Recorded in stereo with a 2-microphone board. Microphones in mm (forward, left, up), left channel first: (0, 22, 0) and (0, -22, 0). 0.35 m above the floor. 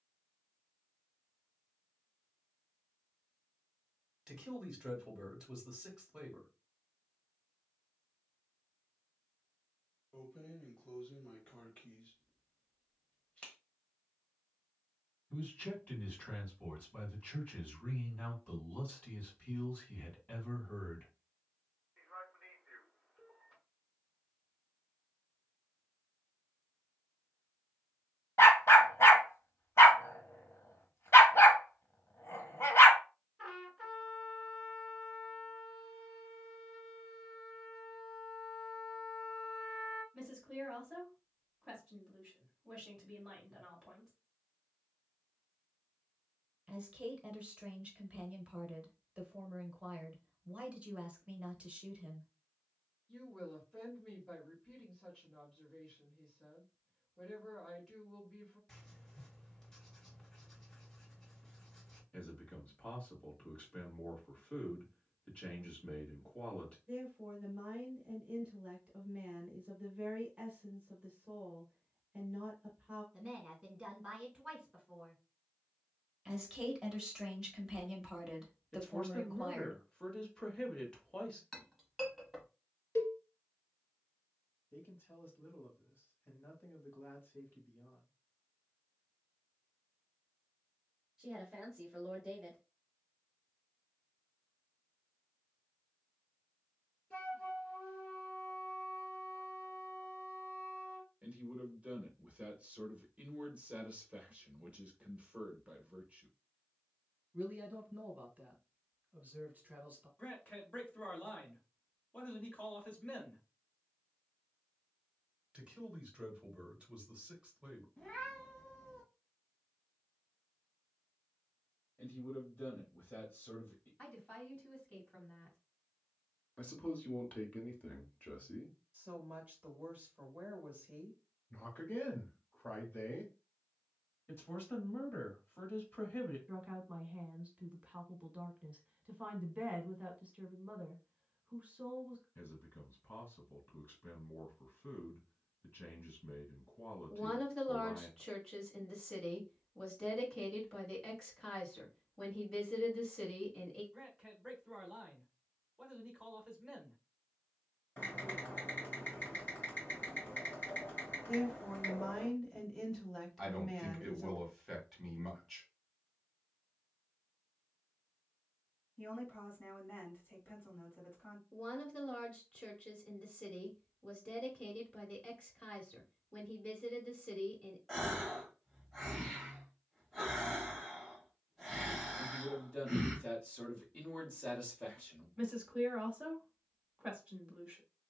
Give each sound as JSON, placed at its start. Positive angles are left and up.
{"t": 4.3, "sound": "a man speaking", "side_deg": -10, "distance_m": 1.7}
{"t": 10.1, "sound": "keys jangling", "side_deg": 25, "distance_m": 1.1}
{"t": 15.3, "sound": "a man speaking", "side_deg": 35, "distance_m": 2.5}
{"t": 22.0, "sound": "a man speaking", "side_deg": -10, "distance_m": 1.7}
{"t": 28.4, "sound": "a dog barking", "side_deg": 70, "distance_m": 0.6}
{"t": 33.4, "sound": "a trumpet", "side_deg": 0, "distance_m": 1.0}
{"t": 40.1, "sound": "a woman speaking", "side_deg": 0, "distance_m": 1.4}
{"t": 46.7, "sound": "a woman speaking", "side_deg": -30, "distance_m": 0.9}
{"t": 53.1, "sound": "a woman speaking", "side_deg": 5, "distance_m": 1.5}
{"t": 58.7, "sound": "writing", "side_deg": 15, "distance_m": 2.5}
{"t": 62.1, "sound": "a man speaking", "side_deg": 25, "distance_m": 1.7}
{"t": 66.9, "sound": "a woman speaking", "side_deg": -25, "distance_m": 1.0}
{"t": 73.1, "sound": "a woman speaking", "side_deg": -25, "distance_m": 1.4}
{"t": 76.2, "sound": "a woman speaking", "side_deg": -15, "distance_m": 1.2}
{"t": 78.7, "sound": "a woman speaking", "side_deg": 20, "distance_m": 0.9}
{"t": 81.5, "sound": "a clink", "side_deg": 0, "distance_m": 1.1}
{"t": 83.0, "sound": "a cowbell", "side_deg": 80, "distance_m": 0.6}
{"t": 84.7, "sound": "a man speaking", "side_deg": 50, "distance_m": 1.7}
{"t": 91.2, "sound": "a woman speaking", "side_deg": -15, "distance_m": 0.9}
{"t": 97.1, "sound": "a flute", "side_deg": 20, "distance_m": 1.8}
{"t": 101.2, "sound": "a man speaking", "side_deg": -30, "distance_m": 1.0}
{"t": 107.3, "sound": "a man speaking", "side_deg": -40, "distance_m": 1.1}
{"t": 110.2, "sound": "a man speaking", "side_deg": 30, "distance_m": 1.2}
{"t": 115.5, "sound": "a man speaking", "side_deg": -25, "distance_m": 1.6}
{"t": 118.0, "sound": "a cat meowing", "side_deg": 15, "distance_m": 1.3}
{"t": 122.0, "sound": "a man speaking", "side_deg": 35, "distance_m": 1.6}
{"t": 124.0, "sound": "a woman speaking", "side_deg": 35, "distance_m": 2.5}
{"t": 126.6, "sound": "a man speaking", "side_deg": 30, "distance_m": 1.0}
{"t": 128.9, "sound": "a woman speaking", "side_deg": -30, "distance_m": 1.2}
{"t": 131.5, "sound": "a man speaking", "side_deg": 35, "distance_m": 1.3}
{"t": 134.3, "sound": "a woman speaking", "side_deg": 50, "distance_m": 1.2}
{"t": 136.5, "sound": "a woman speaking", "side_deg": -30, "distance_m": 1.0}
{"t": 142.3, "sound": "a man speaking", "side_deg": 55, "distance_m": 2.5}
{"t": 147.1, "sound": "a woman speaking", "side_deg": 15, "distance_m": 1.9}
{"t": 153.9, "sound": "a man speaking", "side_deg": -20, "distance_m": 1.1}
{"t": 158.0, "sound": "typing on a keyboard", "side_deg": 45, "distance_m": 2.0}
{"t": 161.3, "sound": "a woman speaking", "side_deg": 5, "distance_m": 1.0}
{"t": 163.4, "sound": "a man speaking", "side_deg": 0, "distance_m": 1.6}
{"t": 169.0, "sound": "a woman speaking", "side_deg": 45, "distance_m": 2.0}
{"t": 171.5, "sound": "a woman speaking", "side_deg": 30, "distance_m": 0.9}
{"t": 177.9, "sound": "a gasp", "side_deg": 5, "distance_m": 1.3}
{"t": 182.2, "sound": "a man speaking", "side_deg": 20, "distance_m": 1.4}
{"t": 185.4, "sound": "a woman speaking", "side_deg": -25, "distance_m": 1.2}